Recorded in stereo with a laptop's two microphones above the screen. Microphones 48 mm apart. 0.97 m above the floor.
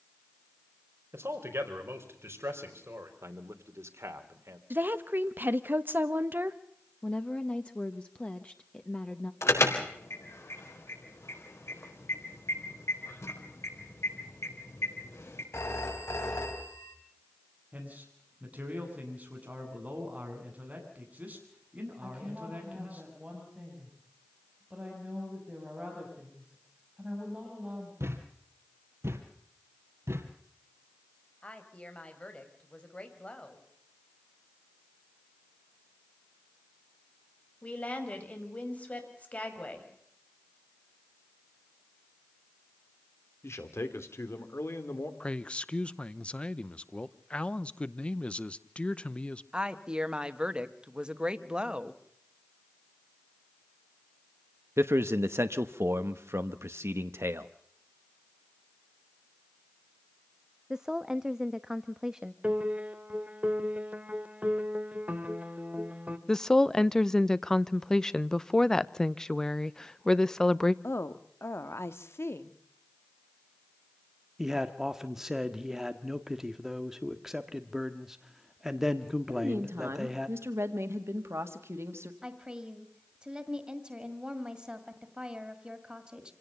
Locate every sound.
1.1 s a man speaking: 60° right (ahead or behind), 5 m
3.2 s a man speaking: 80° right, 2.5 m
4.7 s a woman speaking: 45° right (ahead or behind), 1.2 m
7.0 s a woman speaking: 25° left (ahead or behind), 0.9 m
9.4 s an alarm: 80° left, 4.5 m
15.5 s a phone ringing: 85° left, 4.5 m
17.7 s a man speaking: 30° right (ahead or behind), 9 m
22.0 s a woman speaking: 20° right (ahead or behind), 8 m
28.0 s a thud: 65° right (ahead or behind), 2.5 m
31.4 s a woman speaking: 25° left (ahead or behind), 4.5 m
37.6 s a woman speaking: 30° left (ahead or behind), 5.5 m
43.4 s a man speaking: 70° left (ahead or behind), 3 m
45.2 s a man speaking: 25° left (ahead or behind), 0.7 m
49.5 s a woman speaking: 20° right (ahead or behind), 1.0 m
54.8 s a man speaking: 65° right (ahead or behind), 0.9 m
60.7 s a woman speaking: 10° right (ahead or behind), 0.9 m
62.4 s a piano: 30° right (ahead or behind), 1.6 m
66.3 s a woman speaking: 15° left (ahead or behind), 0.6 m
70.8 s a woman speaking: 65° left (ahead or behind), 1.6 m
74.4 s a man speaking: 5° right (ahead or behind), 1.6 m
79.3 s a woman speaking: 65° right (ahead or behind), 1.9 m
82.2 s a woman speaking: 20° right (ahead or behind), 1.9 m